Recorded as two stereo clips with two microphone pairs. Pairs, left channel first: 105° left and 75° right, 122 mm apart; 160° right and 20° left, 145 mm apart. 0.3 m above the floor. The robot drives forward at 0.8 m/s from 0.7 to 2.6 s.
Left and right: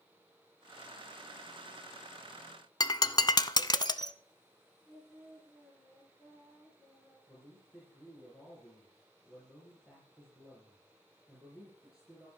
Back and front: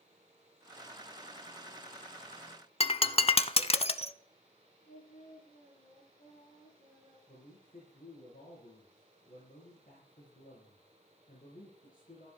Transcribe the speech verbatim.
The leaf that grew of all these, when moved back his blood, and the leaf that stood up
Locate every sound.
2.8 s breaking glass: 155° left, 0.5 m
4.8 s singing: 175° left, 8.5 m
7.3 s a man speaking: 165° right, 5 m